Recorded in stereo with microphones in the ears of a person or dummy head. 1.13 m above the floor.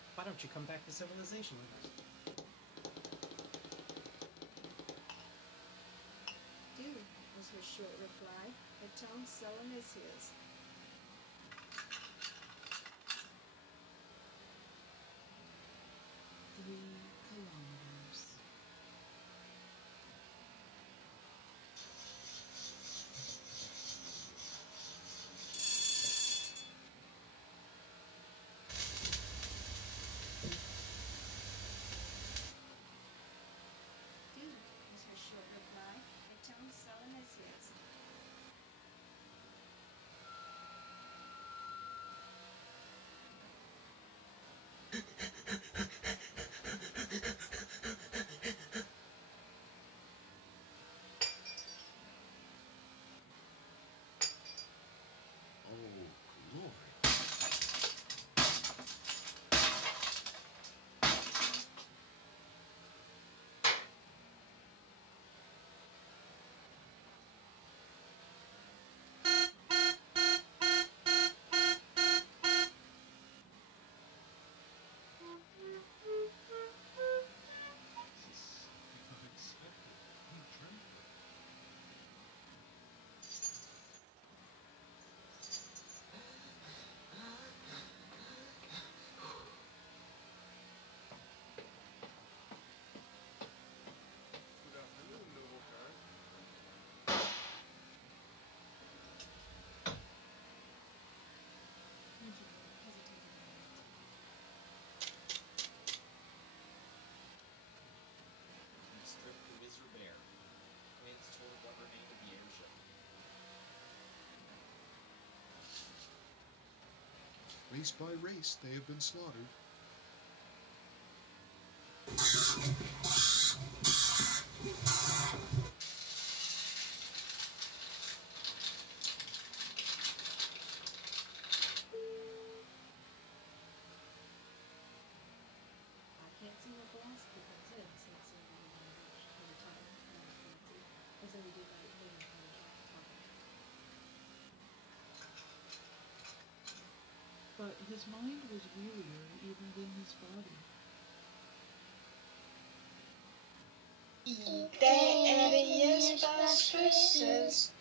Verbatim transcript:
Why don't you come back to civilization with us? Do, was her short reply, her tone sullen as his. Three kilometers. Do, was her short reply, her tone sullen as his. Oh, glory. This is something unexpected. I'm trembling. Good afternoon, noble parent. Winterbourne hesitated a moment. You stripped the wizard bare, glanced toward what remained of the airship. Race by race, they have been slaughtered. I can't see where philosophy comes in, said Sir William Aldrich, with a tone not of fancy, as though he did not admit him on his right tongue. But his mind was wearier even than his body. Det är Jespers pussels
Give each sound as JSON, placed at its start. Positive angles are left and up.
{"t": 0.2, "sound": "a man speaking", "side_deg": -15, "distance_m": 0.5}
{"t": 1.7, "sound": "tapping", "side_deg": 50, "distance_m": 0.6}
{"t": 5.1, "sound": "a clink", "side_deg": 75, "distance_m": 0.6}
{"t": 6.8, "sound": "a woman speaking", "side_deg": 50, "distance_m": 1.7}
{"t": 11.5, "sound": "a dropped coin", "side_deg": 10, "distance_m": 0.7}
{"t": 16.5, "sound": "a woman speaking", "side_deg": 10, "distance_m": 0.5}
{"t": 21.8, "sound": "scissors", "side_deg": 50, "distance_m": 2.5}
{"t": 25.5, "sound": "a bell", "side_deg": 50, "distance_m": 1.8}
{"t": 28.7, "sound": "a thud", "side_deg": 0, "distance_m": 1.5}
{"t": 34.3, "sound": "a woman speaking", "side_deg": 40, "distance_m": 2.5}
{"t": 40.2, "sound": "a flute", "side_deg": 25, "distance_m": 0.6}
{"t": 44.9, "sound": "breathing", "side_deg": 5, "distance_m": 0.6}
{"t": 51.2, "sound": "breaking glass", "side_deg": 5, "distance_m": 1.5}
{"t": 55.6, "sound": "a man speaking", "side_deg": 70, "distance_m": 0.6}
{"t": 57.0, "sound": "breaking glass", "side_deg": 5, "distance_m": 0.7}
{"t": 61.8, "sound": "a snare drum", "side_deg": 40, "distance_m": 1.9}
{"t": 63.6, "sound": "a clap", "side_deg": 35, "distance_m": 2.0}
{"t": 69.2, "sound": "an alarm", "side_deg": -25, "distance_m": 0.7}
{"t": 75.2, "sound": "a flute", "side_deg": -30, "distance_m": 0.5}
{"t": 78.2, "sound": "a man speaking", "side_deg": 60, "distance_m": 0.8}
{"t": 83.2, "sound": "keys jangling", "side_deg": 35, "distance_m": 1.4}
{"t": 86.1, "sound": "breathing", "side_deg": 5, "distance_m": 0.9}
{"t": 91.1, "sound": "running footsteps", "side_deg": 0, "distance_m": 1.8}
{"t": 94.6, "sound": "a man speaking", "side_deg": 70, "distance_m": 1.4}
{"t": 97.1, "sound": "a gunshot", "side_deg": 25, "distance_m": 0.5}
{"t": 98.8, "sound": "a sliding door", "side_deg": 30, "distance_m": 1.1}
{"t": 102.2, "sound": "a woman speaking", "side_deg": 65, "distance_m": 1.4}
{"t": 105.0, "sound": "a gunshot", "side_deg": -30, "distance_m": 0.6}
{"t": 108.9, "sound": "a man speaking", "side_deg": 55, "distance_m": 1.2}
{"t": 115.4, "sound": "footsteps", "side_deg": 5, "distance_m": 1.3}
{"t": 117.7, "sound": "a man speaking", "side_deg": 60, "distance_m": 0.5}
{"t": 122.1, "sound": "a scream", "side_deg": -25, "distance_m": 0.7}
{"t": 125.8, "sound": "dishes clattering", "side_deg": 85, "distance_m": 1.6}
{"t": 131.9, "sound": "a piano", "side_deg": 65, "distance_m": 1.2}
{"t": 136.2, "sound": "a woman speaking", "side_deg": 30, "distance_m": 1.8}
{"t": 142.2, "sound": "a finger snap", "side_deg": 50, "distance_m": 1.2}
{"t": 144.9, "sound": "a dropped coin", "side_deg": 65, "distance_m": 2.0}
{"t": 147.6, "sound": "a woman speaking", "side_deg": -10, "distance_m": 0.6}
{"t": 154.3, "sound": "singing", "side_deg": -50, "distance_m": 0.6}